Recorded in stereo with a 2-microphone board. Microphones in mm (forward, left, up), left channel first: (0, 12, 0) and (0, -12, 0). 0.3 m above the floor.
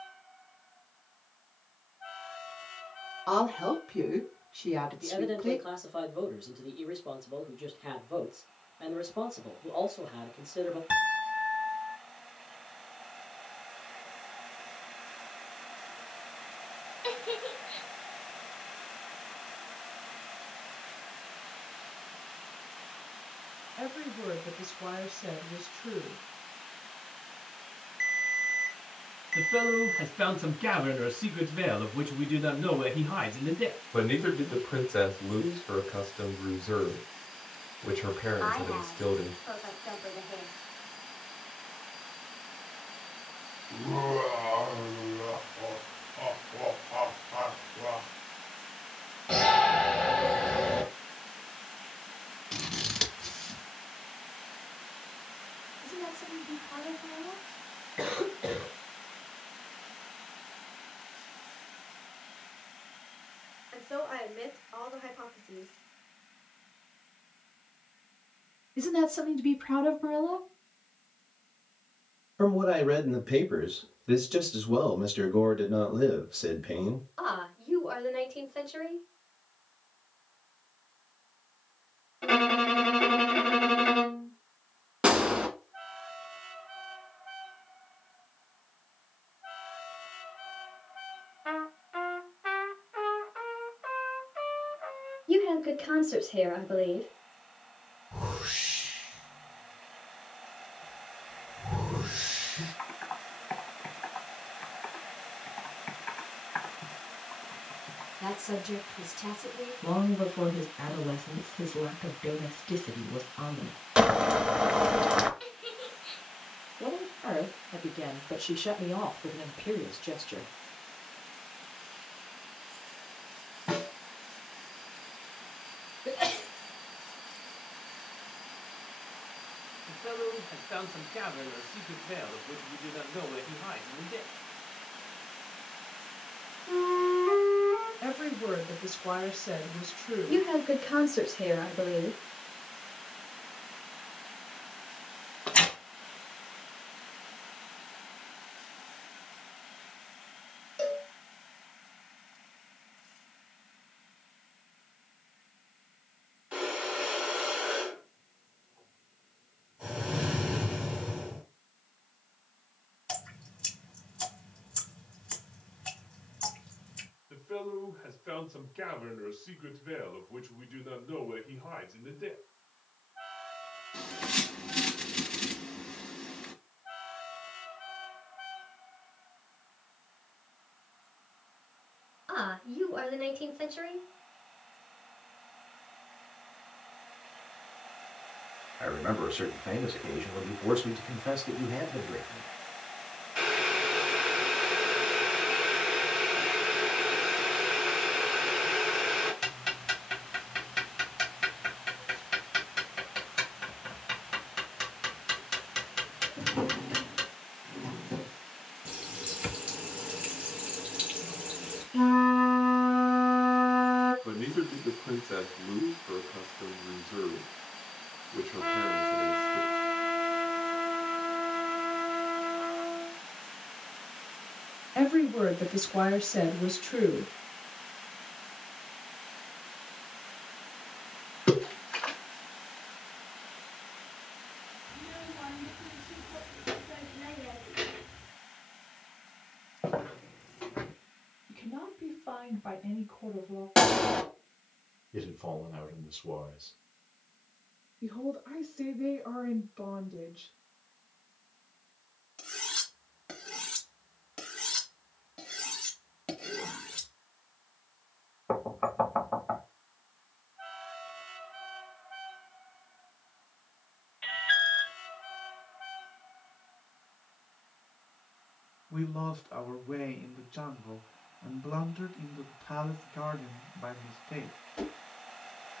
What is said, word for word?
I'll help you, she added the sweetly. The evidently classified voters into the irresponsible who just had votes, and the responsible who also had a considerable... Every word that the squire said was true. The fellow has found some cavern or a secret veil of which we do not know where he hides in the depths. But neither did the princess lose her accustomed reserve, which her parents I had have. instilled in her. Like Jumper Isn't that something to be proud of, Mama? And so I admit all the hypotheses. Isn't that something to be proud of, Marilla? From what I read in the papers, it is just as well Mister Gore did not live, said Payne. Ah, you are the nineteenth century? You have good concerts here, I believe. Whoosh. Whoosh. That subject was tacitly... Long before his adolescence, his lack of domesticity was ominous. What on earth? I began, but she shut me off with an imperious gesture. The fellow has found some cavern or secret veil of which we do not know where he hides in the depths. Every word that the squire said was true. You have good concerts here, I believe. The fellow has found some cavern or secret veil of which we do not know where he hides in the depths. Ah, you are the nineteenth century? I remember a certain famous occasion when you forced me to confess that you had been drinking. But neither did the princess lose her accustomed reserve, which her parents had instilled. Every word that the squire said was true. No one could pick up the don't lay eggs. You cannot be fined by any court of law. It had fallen out in this wise. Behold, I say they are in bondage. We lost our way in the jungle and blundered into the palace garden by mistake.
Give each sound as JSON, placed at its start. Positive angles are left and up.
{"t": 3.3, "sound": "a woman speaking", "side_deg": -10, "distance_m": 1.2}
{"t": 5.0, "sound": "a man speaking", "side_deg": -15, "distance_m": 1.0}
{"t": 10.9, "sound": "a piano", "side_deg": -55, "distance_m": 1.6}
{"t": 17.0, "sound": "a giggle", "side_deg": 65, "distance_m": 0.7}
{"t": 23.8, "sound": "a woman speaking", "side_deg": -30, "distance_m": 1.5}
{"t": 28.0, "sound": "a ringtone", "side_deg": -20, "distance_m": 0.8}
{"t": 29.4, "sound": "a man speaking", "side_deg": -55, "distance_m": 2.0}
{"t": 33.9, "sound": "a man speaking", "side_deg": 40, "distance_m": 1.6}
{"t": 38.4, "sound": "a woman speaking", "side_deg": 50, "distance_m": 1.7}
{"t": 43.7, "sound": "laughter", "side_deg": -10, "distance_m": 2.0}
{"t": 49.3, "sound": "a shout", "side_deg": 40, "distance_m": 1.2}
{"t": 52.5, "sound": "scissors", "side_deg": 20, "distance_m": 0.6}
{"t": 55.8, "sound": "a woman speaking", "side_deg": 15, "distance_m": 1.7}
{"t": 58.0, "sound": "a cough", "side_deg": -55, "distance_m": 1.9}
{"t": 63.7, "sound": "a woman speaking", "side_deg": -20, "distance_m": 0.9}
{"t": 68.8, "sound": "a woman speaking", "side_deg": 30, "distance_m": 1.6}
{"t": 72.4, "sound": "a man speaking", "side_deg": -10, "distance_m": 0.9}
{"t": 77.2, "sound": "a woman speaking", "side_deg": -20, "distance_m": 1.3}
{"t": 82.2, "sound": "a violin", "side_deg": 20, "distance_m": 0.9}
{"t": 85.0, "sound": "a gunshot", "side_deg": -45, "distance_m": 1.0}
{"t": 91.5, "sound": "a trumpet", "side_deg": -5, "distance_m": 0.6}
{"t": 95.3, "sound": "a woman speaking", "side_deg": -25, "distance_m": 1.8}
{"t": 98.1, "sound": "a whoosh", "side_deg": -45, "distance_m": 2.0}
{"t": 102.8, "sound": "typing on a keyboard", "side_deg": 65, "distance_m": 0.6}
{"t": 108.2, "sound": "a woman speaking", "side_deg": -15, "distance_m": 2.0}
{"t": 109.8, "sound": "a woman speaking", "side_deg": 45, "distance_m": 2.0}
{"t": 114.0, "sound": "boiling", "side_deg": -35, "distance_m": 0.5}
{"t": 115.4, "sound": "a giggle", "side_deg": 20, "distance_m": 0.5}
{"t": 116.8, "sound": "a woman speaking", "side_deg": -5, "distance_m": 0.9}
{"t": 123.7, "sound": "a snare drum", "side_deg": -25, "distance_m": 2.0}
{"t": 126.0, "sound": "a sneeze", "side_deg": 10, "distance_m": 1.1}
{"t": 129.9, "sound": "a man speaking", "side_deg": 35, "distance_m": 1.1}
{"t": 136.7, "sound": "a flute", "side_deg": 15, "distance_m": 1.4}
{"t": 138.0, "sound": "a woman speaking", "side_deg": 35, "distance_m": 1.1}
{"t": 140.3, "sound": "a woman speaking", "side_deg": 5, "distance_m": 0.9}
{"t": 145.5, "sound": "tearing paper", "side_deg": 55, "distance_m": 0.6}
{"t": 150.8, "sound": "a cowbell", "side_deg": 45, "distance_m": 1.1}
{"t": 156.5, "sound": "breathing", "side_deg": -50, "distance_m": 2.0}
{"t": 163.1, "sound": "dripping", "side_deg": 45, "distance_m": 1.4}
{"t": 167.3, "sound": "a man speaking", "side_deg": -15, "distance_m": 1.6}
{"t": 173.9, "sound": "a bird", "side_deg": 35, "distance_m": 0.9}
{"t": 182.3, "sound": "a woman speaking", "side_deg": -55, "distance_m": 2.0}
{"t": 188.8, "sound": "a man speaking", "side_deg": -25, "distance_m": 1.7}
{"t": 193.3, "sound": "boiling", "side_deg": -25, "distance_m": 1.8}
{"t": 199.4, "sound": "ticking", "side_deg": 15, "distance_m": 1.6}
{"t": 206.4, "sound": "a drawer", "side_deg": -85, "distance_m": 1.4}
{"t": 208.8, "sound": "a running tap", "side_deg": -60, "distance_m": 1.4}
{"t": 211.9, "sound": "a flute", "side_deg": 0, "distance_m": 0.7}
{"t": 214.2, "sound": "a man speaking", "side_deg": -20, "distance_m": 1.4}
{"t": 218.6, "sound": "a trumpet", "side_deg": -30, "distance_m": 0.6}
{"t": 224.9, "sound": "a woman speaking", "side_deg": 35, "distance_m": 1.3}
{"t": 231.5, "sound": "a splash", "side_deg": 50, "distance_m": 1.3}
{"t": 234.9, "sound": "a child speaking", "side_deg": -30, "distance_m": 1.5}
{"t": 239.8, "sound": "footsteps", "side_deg": 25, "distance_m": 1.0}
{"t": 241.5, "sound": "a woman speaking", "side_deg": 15, "distance_m": 1.7}
{"t": 243.8, "sound": "a gunshot", "side_deg": 25, "distance_m": 0.6}
{"t": 245.1, "sound": "a man speaking", "side_deg": -25, "distance_m": 1.1}
{"t": 248.0, "sound": "a woman speaking", "side_deg": -10, "distance_m": 1.2}
{"t": 252.4, "sound": "cutlery clinking", "side_deg": 45, "distance_m": 0.9}
{"t": 258.5, "sound": "knocking", "side_deg": 10, "distance_m": 0.6}
{"t": 264.2, "sound": "an alarm", "side_deg": 30, "distance_m": 1.4}
{"t": 268.9, "sound": "a man speaking", "side_deg": 25, "distance_m": 1.1}
{"t": 274.8, "sound": "a whoosh", "side_deg": 30, "distance_m": 1.6}